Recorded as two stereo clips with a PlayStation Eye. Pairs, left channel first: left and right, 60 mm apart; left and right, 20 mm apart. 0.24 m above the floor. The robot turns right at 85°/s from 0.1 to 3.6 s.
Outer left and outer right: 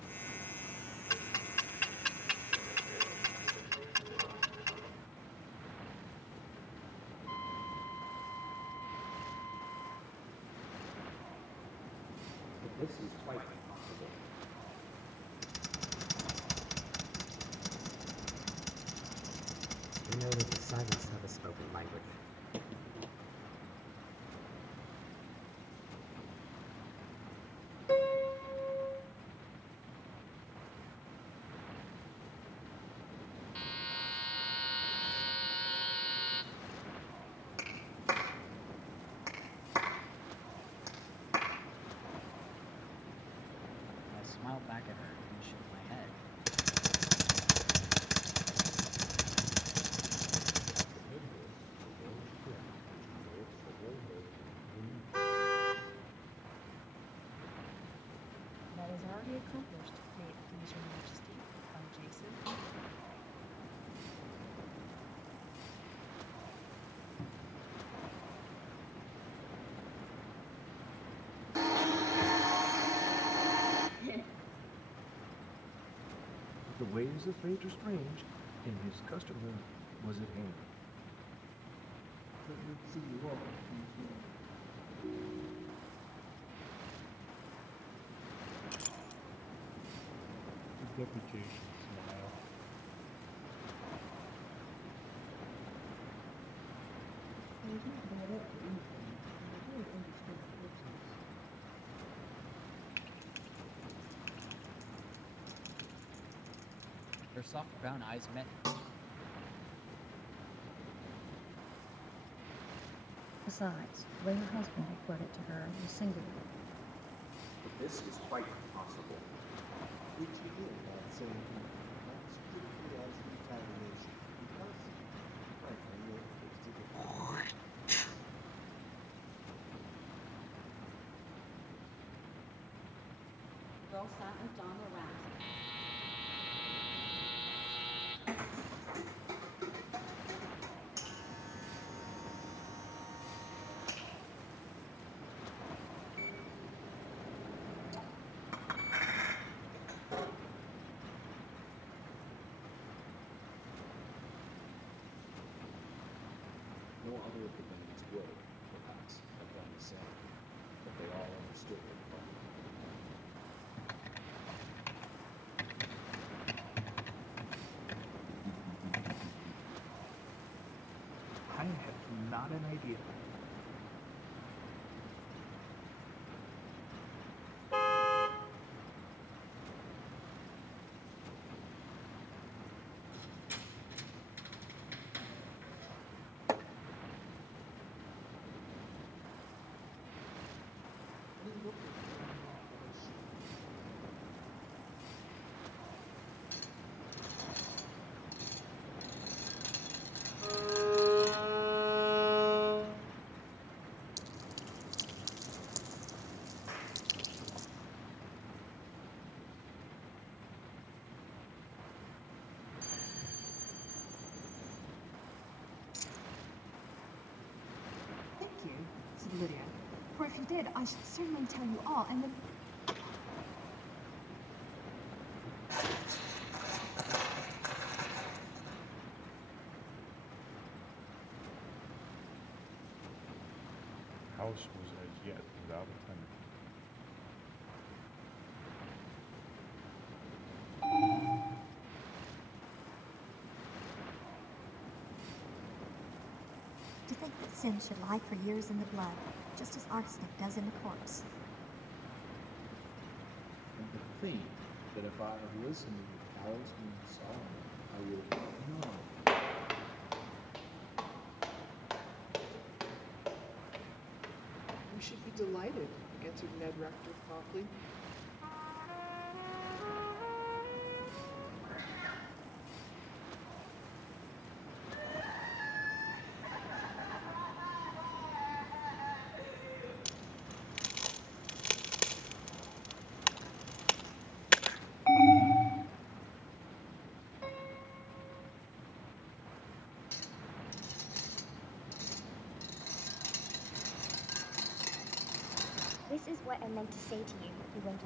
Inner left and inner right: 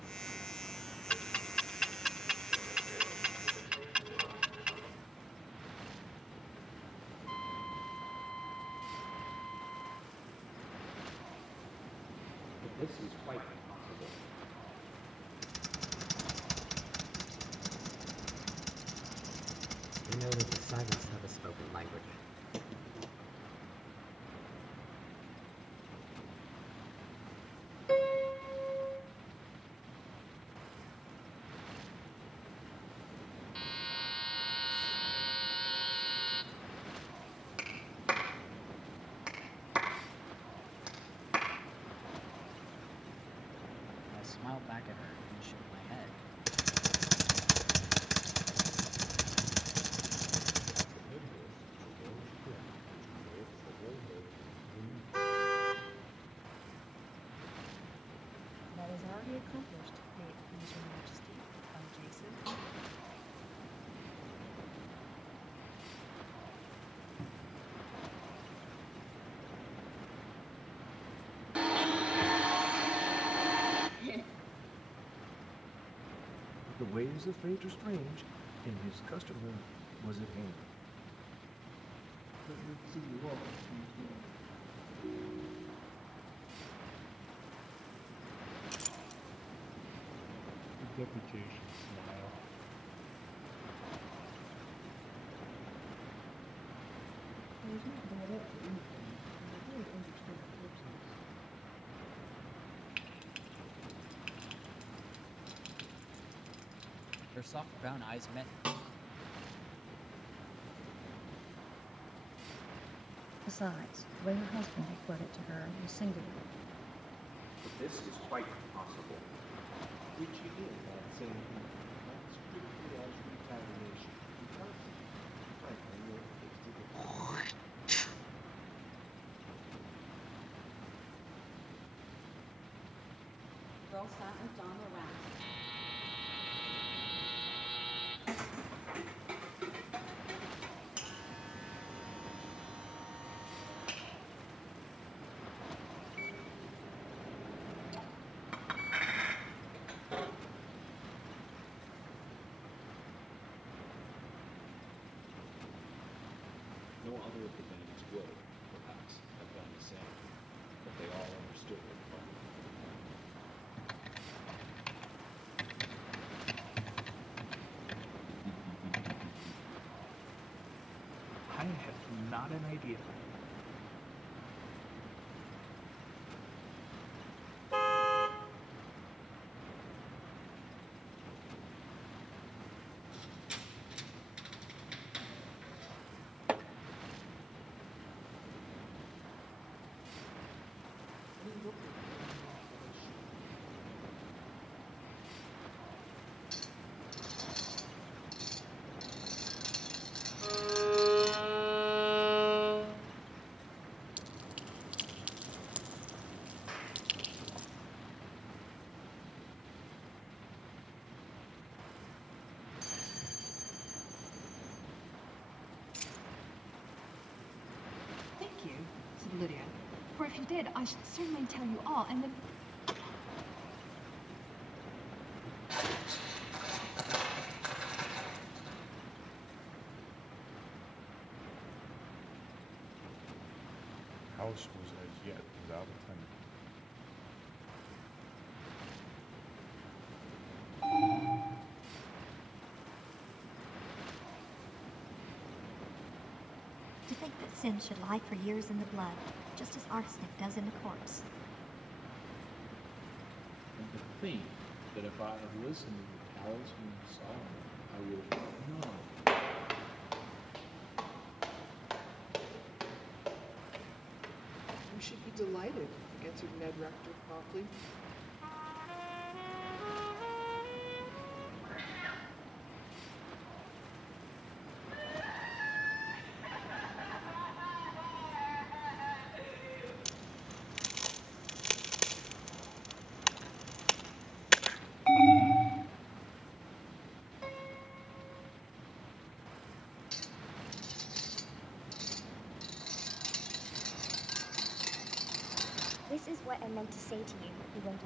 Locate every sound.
1.1 s ticking: 60° left (ahead or behind), 2 m; by 4.9 s 55° right (ahead or behind), 2 m
7.3 s a trumpet: 40° left (ahead or behind), 0.5 m
12.6 s a man speaking: 50° right (ahead or behind), 5 m
15.4 s typing on a keyboard: centre (ahead or behind), 1.7 m
20.1 s a man speaking: 60° right (ahead or behind), 2.5 m
22.5 s a squeak: 25° right (ahead or behind), 0.7 m
27.9 s a piano: 45° left (ahead or behind), 1.9 m
33.5 s a buzzer: 20° left (ahead or behind), 1.6 m
37.6 s a clap: 55° right (ahead or behind), 7.5 m
44.1 s a man speaking: 20° left (ahead or behind), 1.9 m
46.5 s typing on a keyboard: centre (ahead or behind), 0.6 m
51.0 s a man speaking: 15° left (ahead or behind), 5 m
55.1 s a car horn: 15° right (ahead or behind), 5 m
58.7 s a woman speaking: 10° right (ahead or behind), 1.7 m
62.5 s a snare drum: 10° right (ahead or behind), 9 m
67.2 s a cupboard door: 45° left (ahead or behind), 0.6 m
71.5 s a blender: 60° right (ahead or behind), 1.9 m
74.0 s laughter: 35° right (ahead or behind), 4.5 m
76.7 s a man speaking: 20° right (ahead or behind), 1.3 m
82.5 s a man speaking: 50° right (ahead or behind), 9.5 m
85.0 s a ringtone: 30° right (ahead or behind), 6.5 m
88.7 s a clink: 20° left (ahead or behind), 1.0 m
90.8 s a man speaking: 25° left (ahead or behind), 5 m
97.6 s a woman speaking: 70° right (ahead or behind), 4.5 m
103.0 s frying: 50° right (ahead or behind), 1.8 m
107.3 s a man speaking: 20° right (ahead or behind), 1.1 m
108.7 s a snare drum: 80° right, 1.6 m
113.5 s a woman speaking: 30° left (ahead or behind), 1.3 m
117.6 s a man speaking: 65° right (ahead or behind), 10 m
120.2 s a man speaking: 60° right (ahead or behind), 8 m
126.9 s throat clearing: 40° left (ahead or behind), 0.6 m
133.8 s a woman speaking: 5° right (ahead or behind), 8.5 m
135.4 s a buzzer: centre (ahead or behind), 2 m
138.3 s footsteps: 20° right (ahead or behind), 0.6 m; by 140.8 s 65° right (ahead or behind), 2.0 m
141.0 s a buzzer: 60° right (ahead or behind), 4.5 m
146.2 s a microwave: 60° right (ahead or behind), 4.5 m
148.5 s a clink: 55° right (ahead or behind), 3 m
150.1 s knocking: 65° right (ahead or behind), 2 m
157.0 s a man speaking: 65° right (ahead or behind), 5.5 m
163.8 s typing on a keyboard: 40° left (ahead or behind), 1.1 m
168.3 s laughter: 70° right (ahead or behind), 7 m
171.5 s a man speaking: 55° right (ahead or behind), 1.9 m
177.7 s a car horn: 5° right (ahead or behind), 2.5 m
183.1 s a squeak: 40° right (ahead or behind), 2 m
186.5 s chopping: 65° right (ahead or behind), 1.0 m
191.4 s a woman speaking: 75° right (ahead or behind), 8.5 m
196.5 s a clink: 35° left (ahead or behind), 0.7 m
200.4 s a violin: 60° right (ahead or behind), 1.3 m
204.2 s dripping: 80° right, 3.5 m
206.7 s a clap: 35° right (ahead or behind), 8.5 m
212.8 s a bell: 35° right (ahead or behind), 1.5 m
215.9 s a dropped coin: 70° left (ahead or behind), 1.3 m
218.4 s a woman speaking: 55° right (ahead or behind), 1.8 m
222.4 s a door slam: 10° left (ahead or behind), 5 m
225.7 s scissors: 40° right (ahead or behind), 9 m
234.3 s a man speaking: 25° right (ahead or behind), 0.9 m
240.8 s an alarm: 20° right (ahead or behind), 6.5 m
247.1 s a woman speaking: 55° right (ahead or behind), 1.7 m
253.8 s a man speaking: 55° right (ahead or behind), 4 m
258.3 s footsteps: 10° right (ahead or behind), 0.6 m; by 264.8 s 5° right (ahead or behind), 5 m
264.9 s a woman speaking: 15° left (ahead or behind), 4 m
268.4 s a trumpet: 50° right (ahead or behind), 1.4 m
271.6 s a cat meowing: 60° right (ahead or behind), 6.5 m
274.9 s crying: 60° right (ahead or behind), 7 m
280.1 s a crack: 20° left (ahead or behind), 1.3 m
285.1 s an alarm: 50° left (ahead or behind), 1.3 m
287.4 s a piano: 25° right (ahead or behind), 2 m
290.1 s a clink: 40° left (ahead or behind), 1.0 m
296.1 s a woman speaking: 15° left (ahead or behind), 0.9 m